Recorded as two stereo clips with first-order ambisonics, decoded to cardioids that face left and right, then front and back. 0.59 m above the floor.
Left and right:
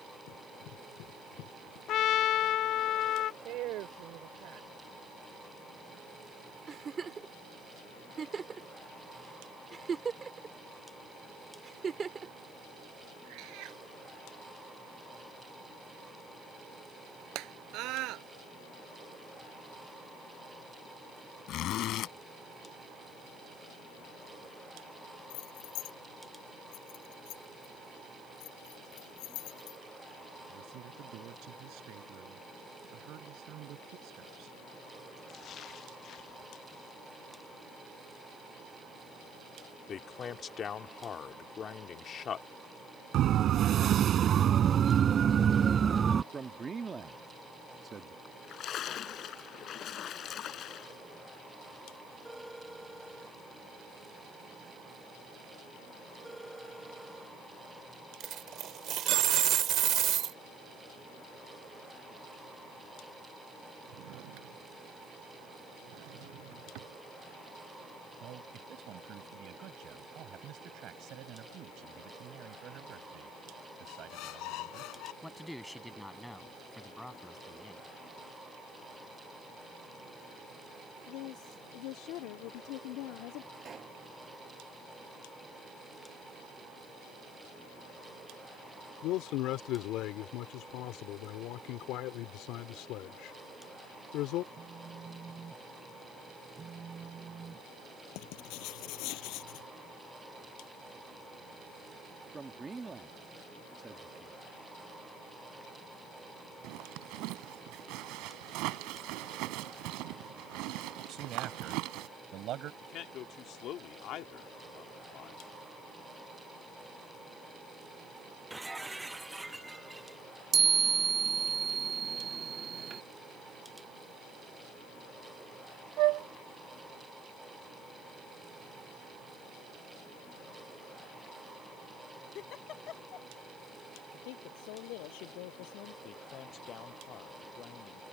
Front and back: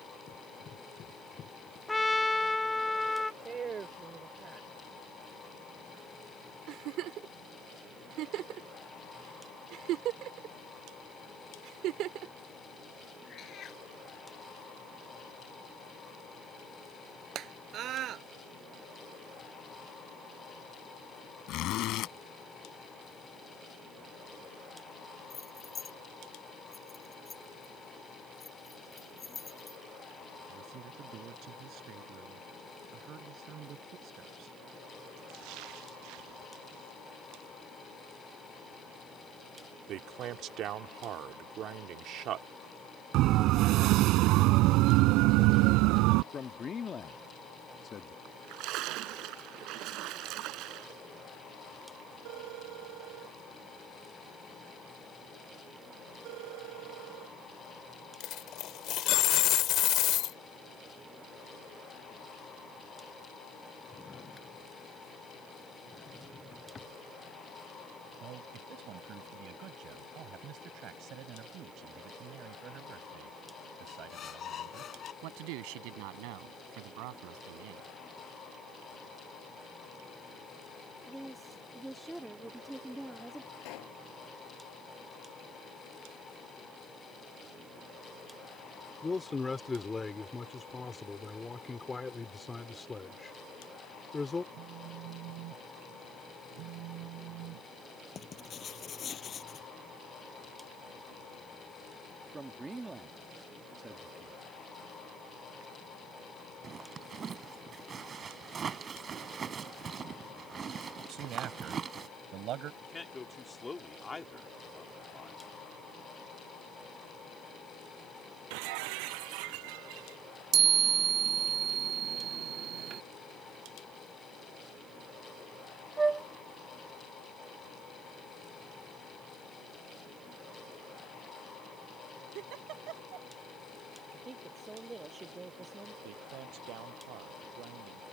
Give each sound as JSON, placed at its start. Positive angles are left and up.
{"t": 0.3, "sound": "running footsteps", "azimuth_deg": 60}
{"t": 1.9, "sound": "a trumpet", "azimuth_deg": 80}
{"t": 3.4, "sound": "a woman speaking", "azimuth_deg": -115}
{"t": 6.7, "sound": "a giggle", "azimuth_deg": -155}
{"t": 13.2, "sound": "a cat meowing", "azimuth_deg": -60}
{"t": 17.4, "sound": "a scream", "azimuth_deg": -125}
{"t": 21.5, "sound": "a zipper", "azimuth_deg": 40}
{"t": 25.3, "sound": "keys jangling", "azimuth_deg": 70}
{"t": 30.5, "sound": "a man speaking", "azimuth_deg": -130}
{"t": 35.2, "sound": "a splash", "azimuth_deg": 150}
{"t": 39.9, "sound": "a man speaking", "azimuth_deg": 145}
{"t": 43.1, "sound": "a siren", "azimuth_deg": -140}
{"t": 46.3, "sound": "a man speaking", "azimuth_deg": -40}
{"t": 48.2, "sound": "a splash", "azimuth_deg": 145}
{"t": 52.2, "sound": "a phone ringing", "azimuth_deg": -175}
{"t": 58.2, "sound": "a dropped coin", "azimuth_deg": -40}
{"t": 63.9, "sound": "a drawer", "azimuth_deg": -70}
{"t": 68.2, "sound": "a man speaking", "azimuth_deg": -135}
{"t": 73.8, "sound": "a squeak", "azimuth_deg": 60}
{"t": 75.2, "sound": "a man speaking", "azimuth_deg": 180}
{"t": 81.1, "sound": "a woman speaking", "azimuth_deg": 95}
{"t": 83.6, "sound": "a pop", "azimuth_deg": -25}
{"t": 89.0, "sound": "a man speaking", "azimuth_deg": 75}
{"t": 94.5, "sound": "a phone buzzing", "azimuth_deg": -160}
{"t": 98.2, "sound": "writing", "azimuth_deg": 65}
{"t": 102.3, "sound": "a man speaking", "azimuth_deg": -130}
{"t": 106.6, "sound": "a zipper", "azimuth_deg": -115}
{"t": 111.1, "sound": "a man speaking", "azimuth_deg": -135}
{"t": 112.8, "sound": "a man speaking", "azimuth_deg": 70}
{"t": 118.5, "sound": "breaking glass", "azimuth_deg": -170}
{"t": 120.5, "sound": "a chime", "azimuth_deg": -140}
{"t": 126.0, "sound": "a flute", "azimuth_deg": -105}
{"t": 132.3, "sound": "a giggle", "azimuth_deg": 145}
{"t": 134.1, "sound": "a woman speaking", "azimuth_deg": 100}
{"t": 136.0, "sound": "a man speaking", "azimuth_deg": 145}